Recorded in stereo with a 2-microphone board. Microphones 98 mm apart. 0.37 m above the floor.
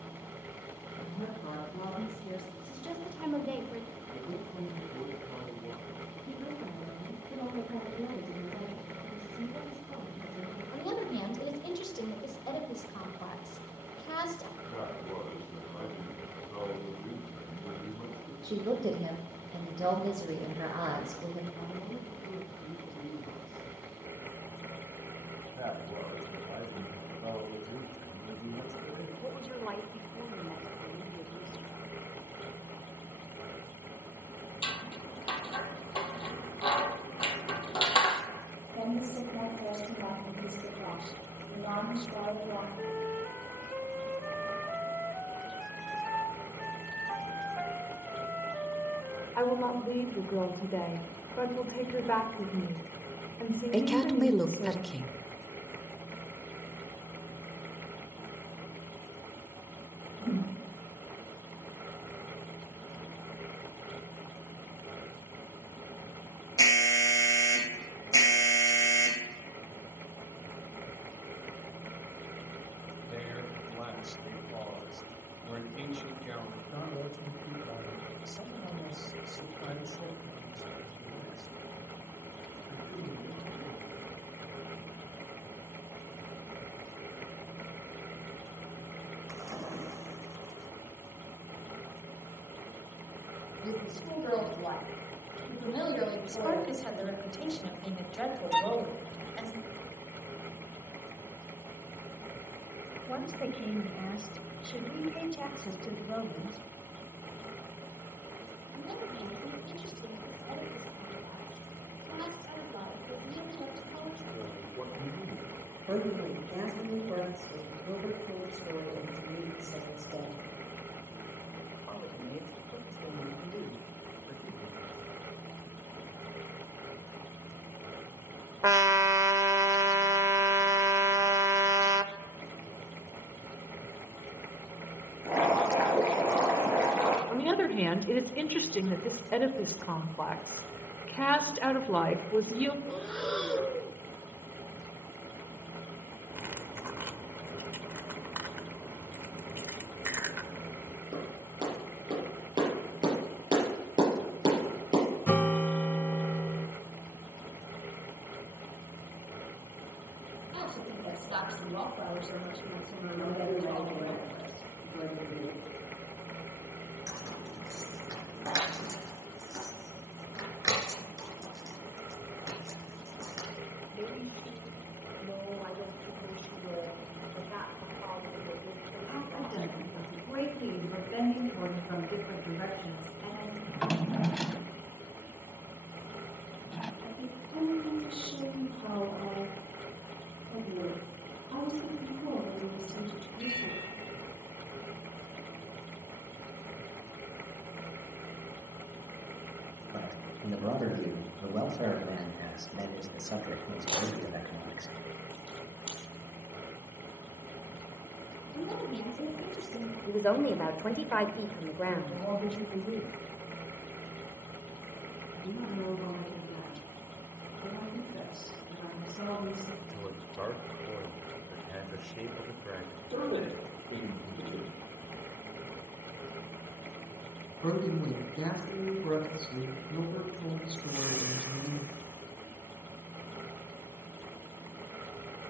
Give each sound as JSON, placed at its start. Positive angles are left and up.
{"t": 1.0, "sound": "a woman speaking", "side_deg": 65, "distance_m": 5.5}
{"t": 2.6, "sound": "a woman speaking", "side_deg": -15, "distance_m": 1.4}
{"t": 4.1, "sound": "a man speaking", "side_deg": -20, "distance_m": 3.0}
{"t": 6.3, "sound": "a woman speaking", "side_deg": -15, "distance_m": 5.0}
{"t": 10.7, "sound": "a woman speaking", "side_deg": 45, "distance_m": 1.5}
{"t": 14.6, "sound": "a man speaking", "side_deg": 20, "distance_m": 3.0}
{"t": 18.4, "sound": "a woman speaking", "side_deg": -50, "distance_m": 1.2}
{"t": 21.5, "sound": "a man speaking", "side_deg": 50, "distance_m": 3.0}
{"t": 25.5, "sound": "a man speaking", "side_deg": -45, "distance_m": 2.5}
{"t": 29.2, "sound": "a woman speaking", "side_deg": 10, "distance_m": 1.0}
{"t": 34.6, "sound": "scissors", "side_deg": 65, "distance_m": 1.7}
{"t": 38.8, "sound": "a woman speaking", "side_deg": -75, "distance_m": 6.0}
{"t": 42.8, "sound": "a flute", "side_deg": -5, "distance_m": 0.8}
{"t": 49.4, "sound": "a woman speaking", "side_deg": 25, "distance_m": 1.1}
{"t": 53.7, "sound": "a woman speaking", "side_deg": 5, "distance_m": 0.8}
{"t": 60.2, "sound": "a whoosh", "side_deg": -20, "distance_m": 3.0}
{"t": 66.6, "sound": "an alarm", "side_deg": 40, "distance_m": 1.3}
{"t": 73.1, "sound": "a man speaking", "side_deg": -5, "distance_m": 1.3}
{"t": 76.7, "sound": "a man speaking", "side_deg": 40, "distance_m": 1.8}
{"t": 82.7, "sound": "a man speaking", "side_deg": 20, "distance_m": 5.5}
{"t": 89.3, "sound": "a splash", "side_deg": -35, "distance_m": 1.7}
{"t": 93.6, "sound": "a woman speaking", "side_deg": 50, "distance_m": 3.0}
{"t": 96.3, "sound": "a woman speaking", "side_deg": 0, "distance_m": 2.0}
{"t": 98.5, "sound": "a violin", "side_deg": 10, "distance_m": 0.6}
{"t": 103.1, "sound": "a woman speaking", "side_deg": 10, "distance_m": 1.6}
{"t": 108.7, "sound": "a woman speaking", "side_deg": -55, "distance_m": 2.5}
{"t": 114.3, "sound": "a man speaking", "side_deg": 0, "distance_m": 1.6}
{"t": 115.9, "sound": "a woman speaking", "side_deg": -30, "distance_m": 1.9}
{"t": 121.9, "sound": "a man speaking", "side_deg": 30, "distance_m": 1.5}
{"t": 128.6, "sound": "a trumpet", "side_deg": -35, "distance_m": 0.6}
{"t": 135.2, "sound": "boiling", "side_deg": -20, "distance_m": 4.0}
{"t": 137.3, "sound": "a woman speaking", "side_deg": 15, "distance_m": 0.8}
{"t": 142.9, "sound": "breathing", "side_deg": 10, "distance_m": 0.7}
{"t": 146.3, "sound": "cutlery clinking", "side_deg": -20, "distance_m": 0.6}
{"t": 151.1, "sound": "a clap", "side_deg": -45, "distance_m": 5.5}
{"t": 155.3, "sound": "a guitar", "side_deg": 20, "distance_m": 0.7}
{"t": 160.5, "sound": "a woman speaking", "side_deg": -60, "distance_m": 4.0}
{"t": 163.1, "sound": "a woman speaking", "side_deg": 65, "distance_m": 4.0}
{"t": 167.1, "sound": "keys jangling", "side_deg": -30, "distance_m": 3.0}
{"t": 173.9, "sound": "a woman speaking", "side_deg": -10, "distance_m": 1.4}
{"t": 179.1, "sound": "a woman speaking", "side_deg": 35, "distance_m": 3.0}
{"t": 183.7, "sound": "a drawer", "side_deg": 5, "distance_m": 0.7}
{"t": 187.0, "sound": "a woman speaking", "side_deg": -75, "distance_m": 5.0}
{"t": 193.4, "sound": "a bell", "side_deg": 10, "distance_m": 3.5}
{"t": 199.9, "sound": "a man speaking", "side_deg": -45, "distance_m": 2.0}
{"t": 203.9, "sound": "a camera shutter", "side_deg": -65, "distance_m": 3.5}
{"t": 208.5, "sound": "a woman speaking", "side_deg": 75, "distance_m": 4.0}
{"t": 210.1, "sound": "a woman speaking", "side_deg": 20, "distance_m": 1.0}
{"t": 211.9, "sound": "a man speaking", "side_deg": 55, "distance_m": 6.5}
{"t": 215.3, "sound": "a woman speaking", "side_deg": 65, "distance_m": 4.5}
{"t": 219.8, "sound": "a man speaking", "side_deg": -5, "distance_m": 1.0}
{"t": 223.1, "sound": "a man speaking", "side_deg": -80, "distance_m": 4.5}
{"t": 227.6, "sound": "a woman speaking", "side_deg": 65, "distance_m": 3.0}
{"t": 230.8, "sound": "a whoosh", "side_deg": -15, "distance_m": 0.7}